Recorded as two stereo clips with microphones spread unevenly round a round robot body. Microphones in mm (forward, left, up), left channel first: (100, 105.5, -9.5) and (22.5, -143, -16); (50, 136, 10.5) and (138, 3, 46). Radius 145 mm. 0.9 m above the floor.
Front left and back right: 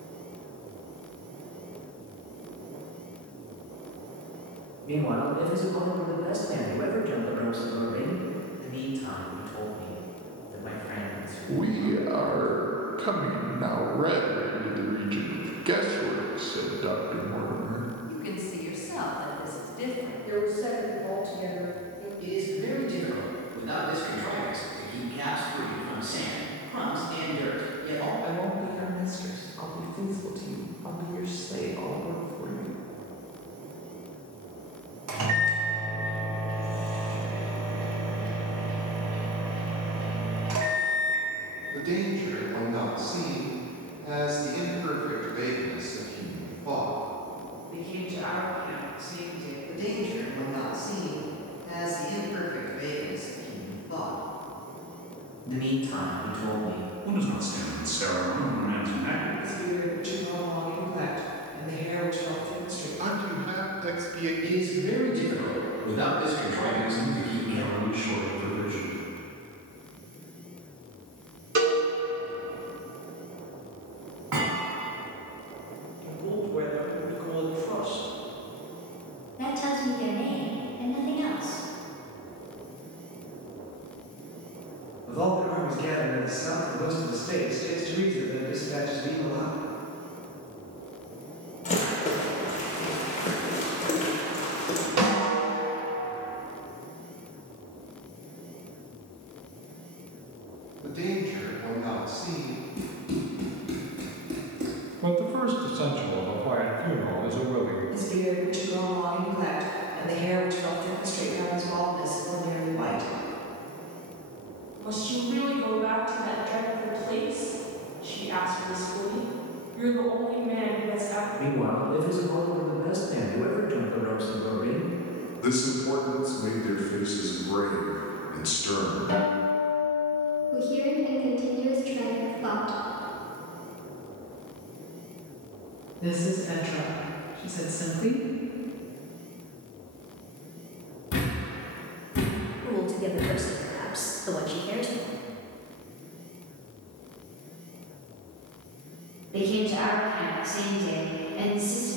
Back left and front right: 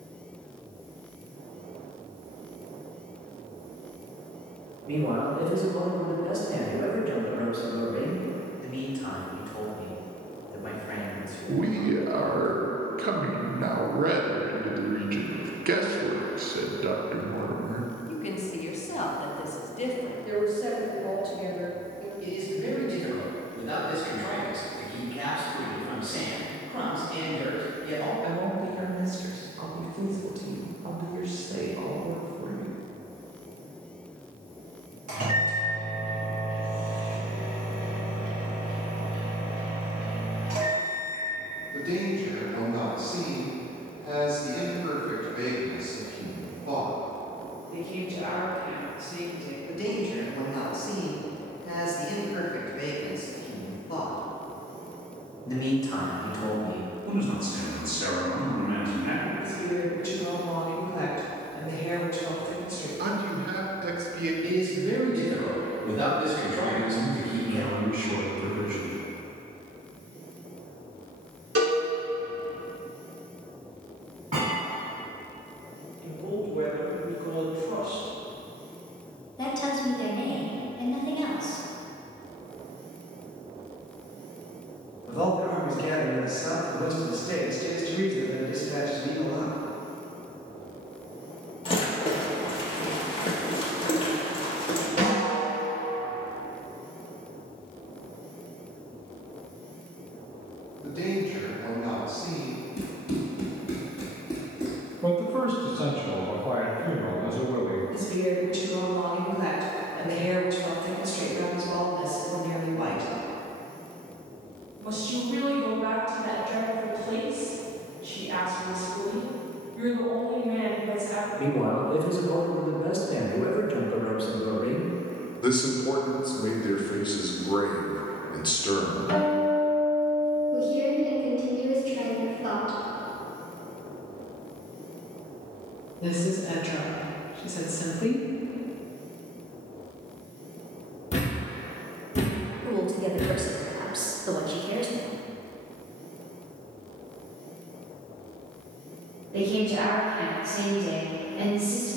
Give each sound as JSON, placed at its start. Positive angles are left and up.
{"t": 4.8, "sound": "a man speaking", "azimuth_deg": -115, "distance_m": 1.5}
{"t": 8.6, "sound": "a man speaking", "azimuth_deg": 140, "distance_m": 1.1}
{"t": 11.5, "sound": "a man speaking", "azimuth_deg": -40, "distance_m": 0.5}
{"t": 18.1, "sound": "a woman speaking", "azimuth_deg": 85, "distance_m": 0.6}
{"t": 20.2, "sound": "a woman speaking", "azimuth_deg": -175, "distance_m": 0.9}
{"t": 22.2, "sound": "a man speaking", "azimuth_deg": -90, "distance_m": 1.2}
{"t": 28.2, "sound": "a woman speaking", "azimuth_deg": -25, "distance_m": 0.6}
{"t": 35.1, "sound": "a microwave", "azimuth_deg": -105, "distance_m": 0.7}
{"t": 41.7, "sound": "a man speaking", "azimuth_deg": -95, "distance_m": 1.6}
{"t": 47.7, "sound": "a woman speaking", "azimuth_deg": -105, "distance_m": 1.7}
{"t": 49.6, "sound": "a man speaking", "azimuth_deg": 125, "distance_m": 1.0}
{"t": 55.5, "sound": "a man speaking", "azimuth_deg": 135, "distance_m": 0.8}
{"t": 57.0, "sound": "a man speaking", "azimuth_deg": -105, "distance_m": 1.4}
{"t": 59.4, "sound": "a woman speaking", "azimuth_deg": -170, "distance_m": 1.0}
{"t": 63.0, "sound": "a man speaking", "azimuth_deg": -45, "distance_m": 0.6}
{"t": 64.4, "sound": "a man speaking", "azimuth_deg": -110, "distance_m": 1.6}
{"t": 66.6, "sound": "a man speaking", "azimuth_deg": -45, "distance_m": 1.2}
{"t": 71.5, "sound": "a cowbell", "azimuth_deg": -65, "distance_m": 1.8}
{"t": 74.3, "sound": "a thud", "azimuth_deg": -115, "distance_m": 1.8}
{"t": 76.0, "sound": "a woman speaking", "azimuth_deg": -120, "distance_m": 1.2}
{"t": 79.4, "sound": "a woman speaking", "azimuth_deg": 115, "distance_m": 1.0}
{"t": 85.1, "sound": "a man speaking", "azimuth_deg": 165, "distance_m": 1.2}
{"t": 91.7, "sound": "a rattle", "azimuth_deg": 80, "distance_m": 0.6}
{"t": 95.0, "sound": "a snare drum", "azimuth_deg": -120, "distance_m": 1.4}
{"t": 100.8, "sound": "a man speaking", "azimuth_deg": -145, "distance_m": 1.2}
{"t": 102.8, "sound": "running footsteps", "azimuth_deg": 140, "distance_m": 1.5}
{"t": 105.0, "sound": "a man speaking", "azimuth_deg": -135, "distance_m": 0.5}
{"t": 107.9, "sound": "a woman speaking", "azimuth_deg": -85, "distance_m": 1.9}
{"t": 114.8, "sound": "a woman speaking", "azimuth_deg": -65, "distance_m": 1.4}
{"t": 121.4, "sound": "a man speaking", "azimuth_deg": 85, "distance_m": 0.9}
{"t": 125.4, "sound": "a man speaking", "azimuth_deg": 70, "distance_m": 0.8}
{"t": 129.1, "sound": "a guitar", "azimuth_deg": 130, "distance_m": 1.2}
{"t": 130.5, "sound": "a woman speaking", "azimuth_deg": -100, "distance_m": 1.0}
{"t": 136.0, "sound": "a woman speaking", "azimuth_deg": 120, "distance_m": 1.0}
{"t": 141.1, "sound": "a thud", "azimuth_deg": 75, "distance_m": 0.7}
{"t": 142.6, "sound": "a woman speaking", "azimuth_deg": -15, "distance_m": 0.6}
{"t": 149.3, "sound": "a woman speaking", "azimuth_deg": -80, "distance_m": 1.5}